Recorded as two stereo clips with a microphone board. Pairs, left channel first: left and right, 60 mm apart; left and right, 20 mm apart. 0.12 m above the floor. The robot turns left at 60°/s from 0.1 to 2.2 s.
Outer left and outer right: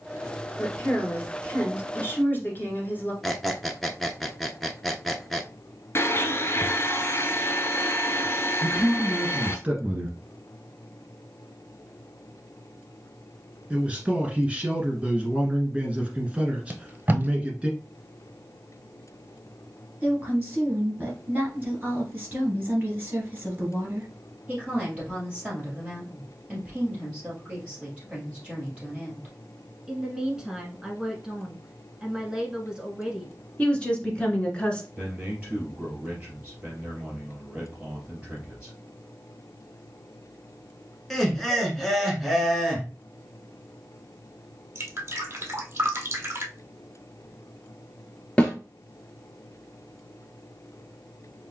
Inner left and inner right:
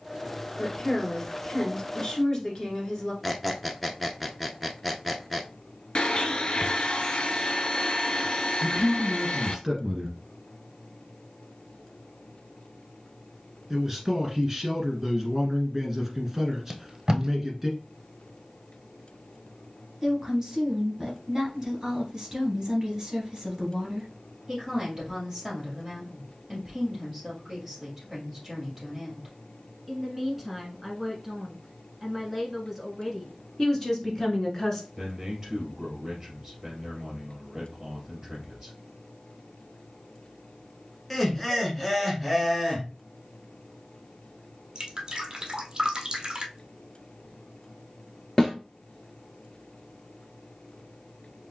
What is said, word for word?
The herald, Kent, assures the king of his love. Stepmother. It was thought he sheltered those wandering bands of Confederates who make it dig. They will come soon, but not until all of the stone is under the surface of the water. He climbed upon the summit of the mountain and pained himself grievously to bring his journey to an end. In the meantime, I worked on, and my labor was already. He was just becoming accustomed. Then they too grow rich and spend their money on red cloth and trinkets.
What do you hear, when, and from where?
0.6 s a woman speaking: 160° left, 1.6 m; by 3.1 s 60° left, 1.6 m
3.2 s a squeak: centre (ahead or behind), 0.5 m
6.0 s a blender: 45° left (ahead or behind), 0.6 m
8.6 s a man speaking: 20° right (ahead or behind), 1.6 m
13.7 s a man speaking: 20° right (ahead or behind), 1.5 m
16.7 s tape being pulled: 30° right (ahead or behind), 0.6 m
20.0 s a woman speaking: 25° right (ahead or behind), 2.0 m
24.5 s a woman speaking: 20° right (ahead or behind), 3 m
29.9 s a woman speaking: 10° right (ahead or behind), 1.2 m
33.6 s a woman speaking: 20° left (ahead or behind), 1.2 m
35.0 s a man speaking: 20° right (ahead or behind), 2.5 m
41.1 s laughter: 5° left (ahead or behind), 1.3 m
44.8 s dripping: 40° right (ahead or behind), 0.9 m
48.4 s a snare drum: 20° left (ahead or behind), 1.6 m